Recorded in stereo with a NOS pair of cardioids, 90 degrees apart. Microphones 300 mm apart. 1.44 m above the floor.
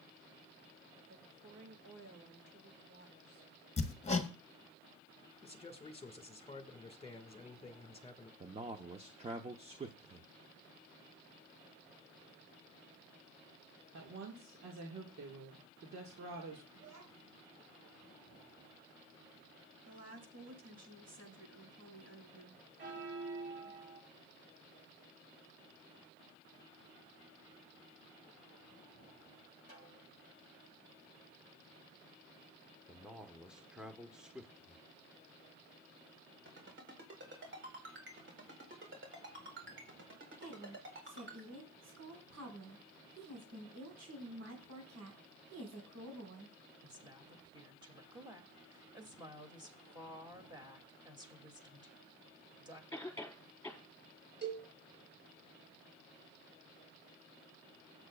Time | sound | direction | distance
1.1 | a woman speaking | 45° right | 2.5 m
3.8 | hammering | 20° left | 1.4 m
5.4 | a man speaking | 20° left | 2.0 m
8.4 | a man speaking | 20° right | 1.0 m
13.9 | a woman speaking | 60° right | 1.9 m
16.7 | a child speaking | 60° right | 5 m
19.9 | a woman speaking | 55° right | 8 m
22.8 | a bell | 35° right | 2.5 m
29.7 | a snare drum | 45° right | 7.5 m
32.9 | a man speaking | 5° right | 1.3 m
36.5 | a ringtone | 40° right | 4 m
40.4 | a woman speaking | 55° right | 5 m
46.8 | a woman speaking | 15° right | 2.5 m
52.9 | a cough | 5° left | 4 m
54.4 | a cowbell | 35° right | 5 m